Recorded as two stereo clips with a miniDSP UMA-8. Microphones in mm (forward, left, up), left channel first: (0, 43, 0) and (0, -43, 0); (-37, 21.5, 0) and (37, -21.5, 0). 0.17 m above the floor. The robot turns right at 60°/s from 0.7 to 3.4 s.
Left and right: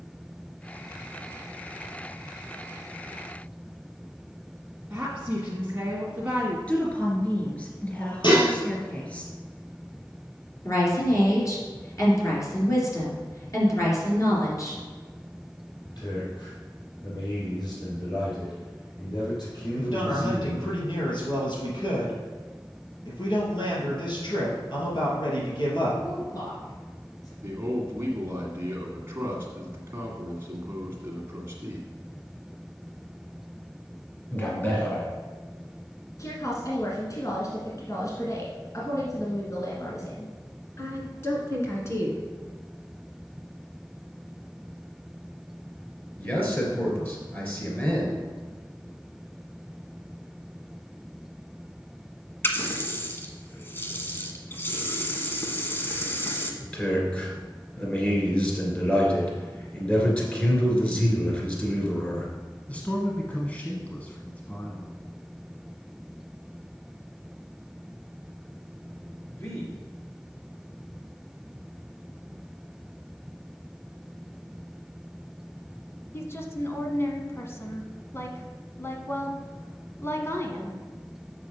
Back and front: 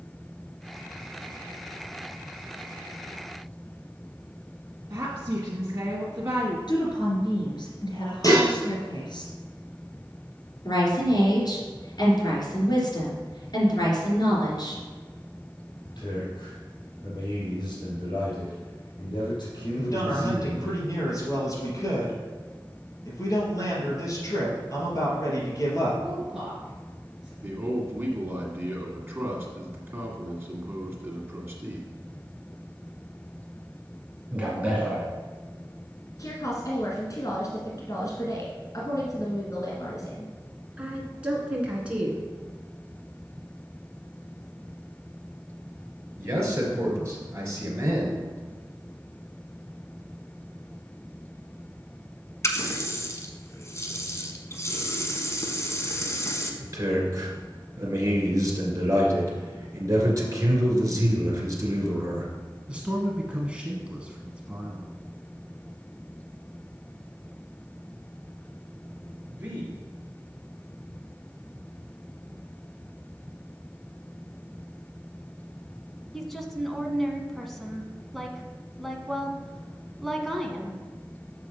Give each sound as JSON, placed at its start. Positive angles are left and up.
{"t": 4.9, "sound": "a woman speaking", "azimuth_deg": -30, "distance_m": 1.8}
{"t": 6.7, "sound": "a woman speaking", "azimuth_deg": 160, "distance_m": 3.0}
{"t": 8.2, "sound": "dishes clattering", "azimuth_deg": 105, "distance_m": 3.0}
{"t": 10.7, "sound": "a woman speaking", "azimuth_deg": 130, "distance_m": 3.0}
{"t": 15.8, "sound": "a man speaking", "azimuth_deg": 120, "distance_m": 4.0}
{"t": 19.7, "sound": "a man speaking", "azimuth_deg": 105, "distance_m": 3.5}
{"t": 26.0, "sound": "a woman speaking", "azimuth_deg": 55, "distance_m": 3.0}
{"t": 27.4, "sound": "a man speaking", "azimuth_deg": -60, "distance_m": 1.7}
{"t": 34.3, "sound": "a man speaking", "azimuth_deg": 35, "distance_m": 1.3}
{"t": 36.2, "sound": "a woman speaking", "azimuth_deg": 120, "distance_m": 1.5}
{"t": 40.8, "sound": "a woman speaking", "azimuth_deg": 45, "distance_m": 1.5}
{"t": 46.2, "sound": "a man speaking", "azimuth_deg": 25, "distance_m": 3.0}
{"t": 52.4, "sound": "a running tap", "azimuth_deg": 130, "distance_m": 1.1}
{"t": 56.6, "sound": "a man speaking", "azimuth_deg": 15, "distance_m": 2.5}
{"t": 62.7, "sound": "a man speaking", "azimuth_deg": 35, "distance_m": 1.2}
{"t": 69.3, "sound": "a man speaking", "azimuth_deg": 40, "distance_m": 4.0}
{"t": 76.1, "sound": "a woman speaking", "azimuth_deg": 65, "distance_m": 1.2}